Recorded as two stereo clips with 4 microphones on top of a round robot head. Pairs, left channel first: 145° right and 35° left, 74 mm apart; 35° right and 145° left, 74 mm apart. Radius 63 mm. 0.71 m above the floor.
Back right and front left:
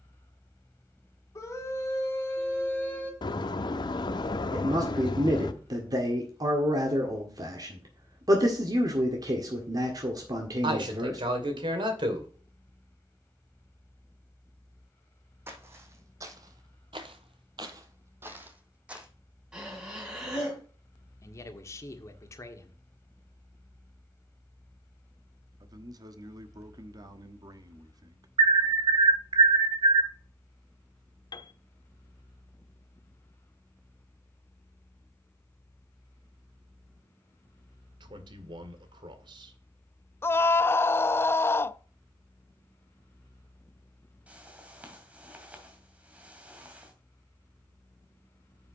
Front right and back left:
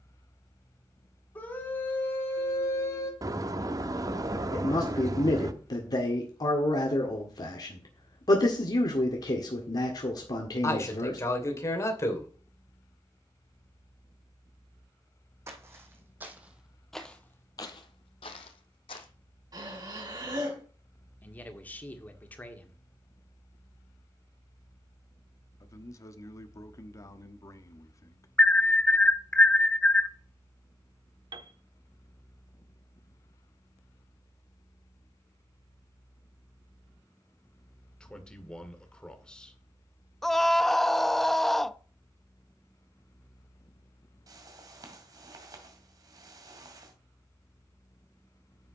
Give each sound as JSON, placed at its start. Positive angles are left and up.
{"t": 1.4, "sound": "a scream", "azimuth_deg": -95, "distance_m": 2.0}
{"t": 3.2, "sound": "a door slam", "azimuth_deg": -170, "distance_m": 0.8}
{"t": 4.5, "sound": "a man speaking", "azimuth_deg": 0, "distance_m": 1.8}
{"t": 10.6, "sound": "a man speaking", "azimuth_deg": 20, "distance_m": 2.5}
{"t": 15.5, "sound": "footsteps", "azimuth_deg": 95, "distance_m": 1.6}
{"t": 19.5, "sound": "breathing", "azimuth_deg": 115, "distance_m": 5.5}
{"t": 21.2, "sound": "a man speaking", "azimuth_deg": -100, "distance_m": 1.7}
{"t": 25.6, "sound": "a man speaking", "azimuth_deg": 10, "distance_m": 1.3}
{"t": 28.4, "sound": "an alarm", "azimuth_deg": 45, "distance_m": 1.3}
{"t": 31.3, "sound": "a piano", "azimuth_deg": 180, "distance_m": 0.9}
{"t": 38.0, "sound": "a man speaking", "azimuth_deg": 45, "distance_m": 1.9}
{"t": 40.2, "sound": "a scream", "azimuth_deg": -115, "distance_m": 0.5}
{"t": 44.3, "sound": "a whoosh", "azimuth_deg": 105, "distance_m": 2.0}